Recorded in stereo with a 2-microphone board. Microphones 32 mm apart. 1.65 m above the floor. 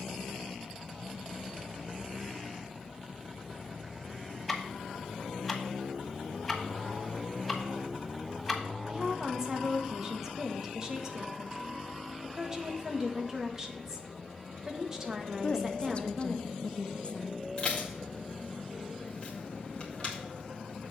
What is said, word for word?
Several occasions been to the Shakespeare country, approaching it from different directions, but each time I was set down with Monica.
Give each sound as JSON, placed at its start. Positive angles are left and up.
{"t": 4.5, "sound": "ticking", "side_deg": 5, "distance_m": 1.3}
{"t": 8.8, "sound": "a woman speaking", "side_deg": -20, "distance_m": 1.3}
{"t": 15.4, "sound": "a woman speaking", "side_deg": 35, "distance_m": 0.5}
{"t": 17.6, "sound": "dishes clattering", "side_deg": 25, "distance_m": 2.0}